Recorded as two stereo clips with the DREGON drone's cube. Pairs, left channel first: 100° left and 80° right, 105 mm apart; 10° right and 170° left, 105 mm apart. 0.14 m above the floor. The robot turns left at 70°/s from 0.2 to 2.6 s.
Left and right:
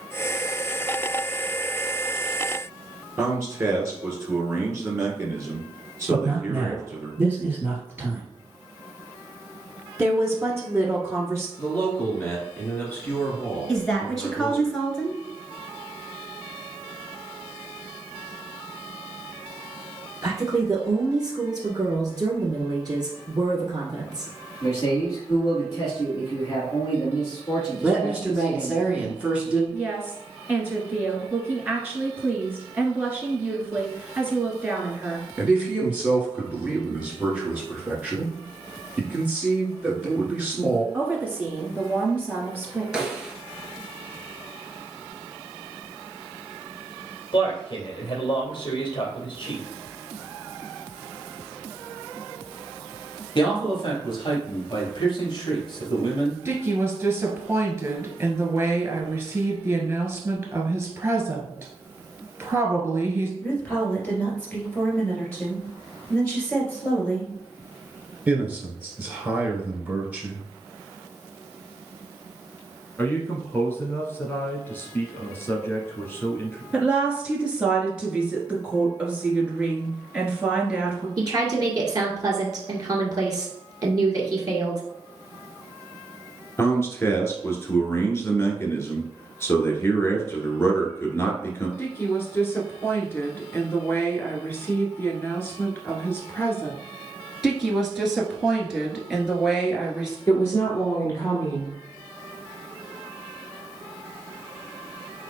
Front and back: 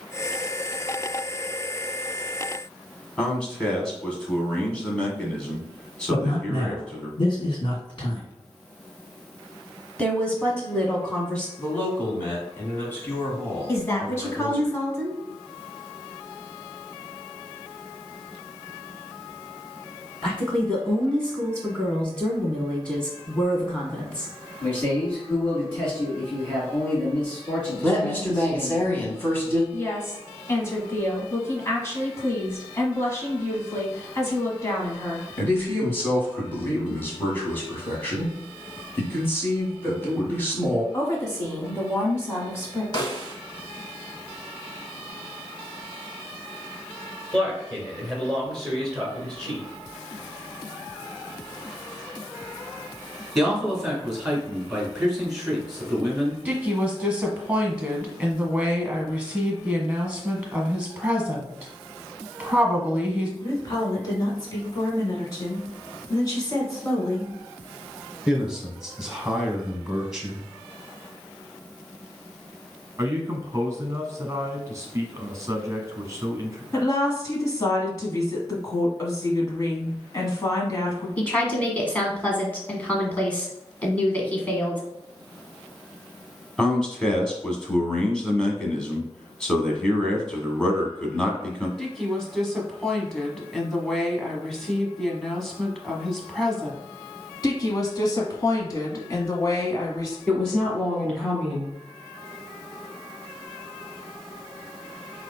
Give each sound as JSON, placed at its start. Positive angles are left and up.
{"t": 3.2, "sound": "a man speaking", "azimuth_deg": -80, "distance_m": 1.5}
{"t": 6.1, "sound": "a man speaking", "azimuth_deg": -20, "distance_m": 2.0}
{"t": 10.0, "sound": "a woman speaking", "azimuth_deg": -70, "distance_m": 1.2}
{"t": 11.6, "sound": "a man speaking", "azimuth_deg": 40, "distance_m": 1.9}
{"t": 13.7, "sound": "a woman speaking", "azimuth_deg": 20, "distance_m": 1.3}
{"t": 20.2, "sound": "a woman speaking", "azimuth_deg": -85, "distance_m": 1.4}
{"t": 24.6, "sound": "a man speaking", "azimuth_deg": 60, "distance_m": 2.0}
{"t": 27.8, "sound": "a woman speaking", "azimuth_deg": -25, "distance_m": 1.3}
{"t": 29.7, "sound": "a woman speaking", "azimuth_deg": -30, "distance_m": 1.5}
{"t": 35.4, "sound": "a man speaking", "azimuth_deg": -35, "distance_m": 1.7}
{"t": 40.9, "sound": "a woman speaking", "azimuth_deg": -35, "distance_m": 1.5}
{"t": 42.9, "sound": "a snare drum", "azimuth_deg": 0, "distance_m": 1.0}
{"t": 47.3, "sound": "a man speaking", "azimuth_deg": 70, "distance_m": 2.5}
{"t": 53.4, "sound": "a man speaking", "azimuth_deg": 85, "distance_m": 2.5}
{"t": 56.5, "sound": "a woman speaking", "azimuth_deg": -120, "distance_m": 1.4}
{"t": 63.4, "sound": "a woman speaking", "azimuth_deg": 30, "distance_m": 2.0}
{"t": 68.3, "sound": "a man speaking", "azimuth_deg": -115, "distance_m": 1.3}
{"t": 73.0, "sound": "a man speaking", "azimuth_deg": 145, "distance_m": 1.2}
{"t": 76.7, "sound": "a woman speaking", "azimuth_deg": -10, "distance_m": 1.4}
{"t": 81.2, "sound": "a woman speaking", "azimuth_deg": -75, "distance_m": 1.5}
{"t": 86.6, "sound": "a man speaking", "azimuth_deg": 65, "distance_m": 1.2}
{"t": 91.8, "sound": "a woman speaking", "azimuth_deg": 70, "distance_m": 1.1}
{"t": 97.4, "sound": "a woman speaking", "azimuth_deg": 0, "distance_m": 1.3}
{"t": 100.3, "sound": "a woman speaking", "azimuth_deg": 65, "distance_m": 1.3}